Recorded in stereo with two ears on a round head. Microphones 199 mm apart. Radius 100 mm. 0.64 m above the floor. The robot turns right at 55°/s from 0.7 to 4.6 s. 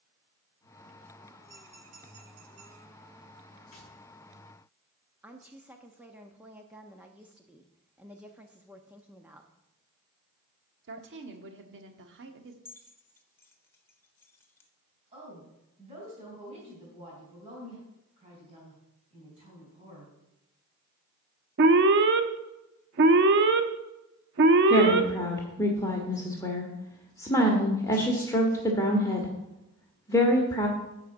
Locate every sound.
1.5 s a squeak: 15° right (ahead or behind), 3 m; by 2.9 s 85° right, 3 m
3.7 s tapping: 35° left (ahead or behind), 5.5 m; by 3.8 s 30° left (ahead or behind), 5.5 m
5.2 s a woman speaking: 5° right (ahead or behind), 0.8 m
10.9 s a woman speaking: 55° right (ahead or behind), 1.4 m
12.7 s keys jangling: 10° left (ahead or behind), 1.1 m
15.1 s a woman speaking: 30° right (ahead or behind), 3.5 m
21.6 s an alarm: 50° right (ahead or behind), 0.8 m
24.7 s a woman speaking: 15° left (ahead or behind), 1.5 m